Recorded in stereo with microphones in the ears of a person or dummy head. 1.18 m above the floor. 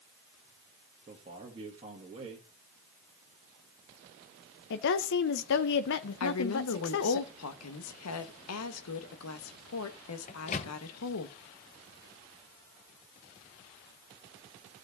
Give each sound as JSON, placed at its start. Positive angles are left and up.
{"t": 1.1, "sound": "a man speaking", "side_deg": -35, "distance_m": 1.8}
{"t": 4.7, "sound": "a woman speaking", "side_deg": 60, "distance_m": 0.6}
{"t": 6.2, "sound": "a woman speaking", "side_deg": 85, "distance_m": 1.1}
{"t": 10.3, "sound": "a microwave", "side_deg": 35, "distance_m": 0.7}